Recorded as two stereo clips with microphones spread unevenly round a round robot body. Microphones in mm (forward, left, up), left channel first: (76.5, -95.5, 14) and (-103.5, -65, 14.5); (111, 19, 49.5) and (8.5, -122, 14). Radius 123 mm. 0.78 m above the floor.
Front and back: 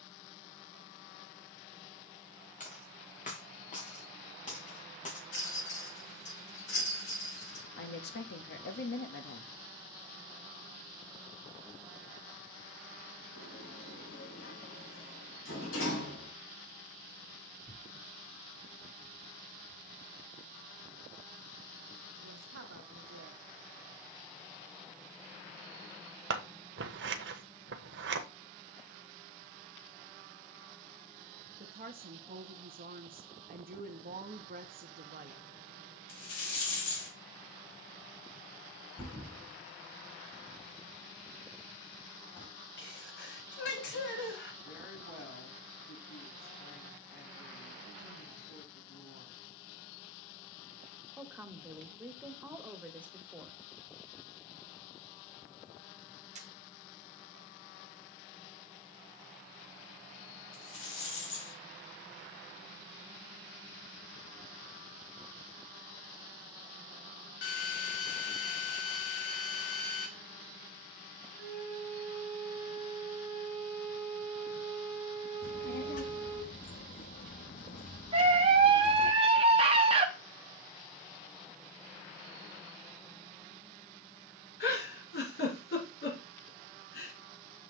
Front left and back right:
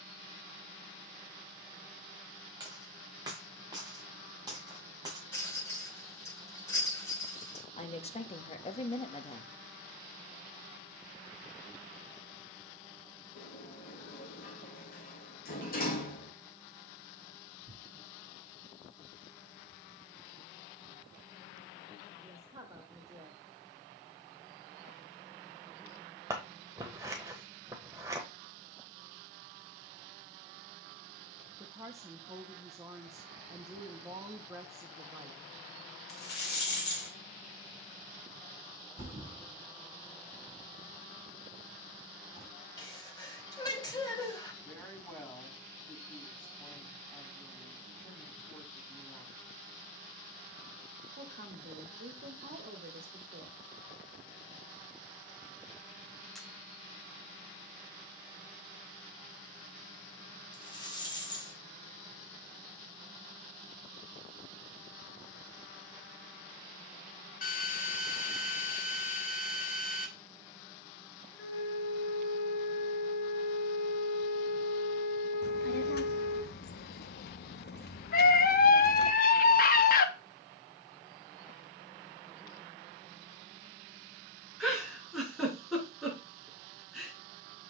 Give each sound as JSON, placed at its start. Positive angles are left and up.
{"t": 2.6, "sound": "a dropped coin", "azimuth_deg": -55, "distance_m": 3.5}
{"t": 5.3, "sound": "a rattle", "azimuth_deg": -25, "distance_m": 6.0}
{"t": 7.8, "sound": "a woman speaking", "azimuth_deg": -5, "distance_m": 1.3}
{"t": 13.3, "sound": "a sliding door", "azimuth_deg": 15, "distance_m": 3.5}
{"t": 17.7, "sound": "tearing paper", "azimuth_deg": -95, "distance_m": 3.0}
{"t": 22.2, "sound": "a woman speaking", "azimuth_deg": 165, "distance_m": 1.6}
{"t": 26.3, "sound": "scissors", "azimuth_deg": 150, "distance_m": 0.8}
{"t": 31.6, "sound": "a woman speaking", "azimuth_deg": 180, "distance_m": 0.9}
{"t": 36.1, "sound": "a rattle", "azimuth_deg": 25, "distance_m": 3.5}
{"t": 39.0, "sound": "a thud", "azimuth_deg": -75, "distance_m": 5.5}
{"t": 42.8, "sound": "a sneeze", "azimuth_deg": -15, "distance_m": 5.5}
{"t": 44.6, "sound": "a woman speaking", "azimuth_deg": -25, "distance_m": 6.5}
{"t": 51.2, "sound": "a woman speaking", "azimuth_deg": -110, "distance_m": 2.0}
{"t": 56.4, "sound": "a camera shutter", "azimuth_deg": 155, "distance_m": 1.0}
{"t": 60.5, "sound": "a rattle", "azimuth_deg": -15, "distance_m": 3.0}
{"t": 67.4, "sound": "a drill", "azimuth_deg": 15, "distance_m": 2.0}
{"t": 71.4, "sound": "a flute", "azimuth_deg": 35, "distance_m": 1.9}
{"t": 75.4, "sound": "a child speaking", "azimuth_deg": 35, "distance_m": 0.8}
{"t": 78.1, "sound": "a scream", "azimuth_deg": 105, "distance_m": 0.9}
{"t": 84.6, "sound": "a giggle", "azimuth_deg": -35, "distance_m": 3.5}